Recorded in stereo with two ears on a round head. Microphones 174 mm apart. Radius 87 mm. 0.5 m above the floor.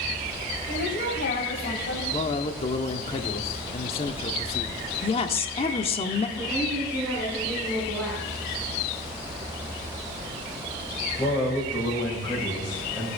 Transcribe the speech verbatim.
Well, I looked a little incredulous, and the senator proceeded. Yes, ever so many. Well, I looked a little incredulous, and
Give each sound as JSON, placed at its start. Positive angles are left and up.
{"t": 0.7, "sound": "a woman speaking", "side_deg": 60, "distance_m": 2.5}
{"t": 2.1, "sound": "a man speaking", "side_deg": 30, "distance_m": 0.7}
{"t": 5.0, "sound": "a woman speaking", "side_deg": 30, "distance_m": 0.8}
{"t": 6.4, "sound": "a woman speaking", "side_deg": 5, "distance_m": 5.0}
{"t": 11.2, "sound": "a man speaking", "side_deg": 20, "distance_m": 3.0}